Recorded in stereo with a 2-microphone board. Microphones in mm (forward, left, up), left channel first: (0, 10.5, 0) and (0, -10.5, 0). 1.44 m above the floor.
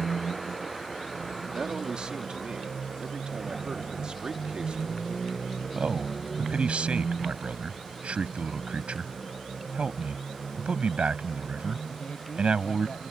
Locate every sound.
1.5 s a man speaking: 50° right (ahead or behind)
5.8 s a man speaking: 75° right (ahead or behind)
11.9 s a man speaking: 60° left (ahead or behind)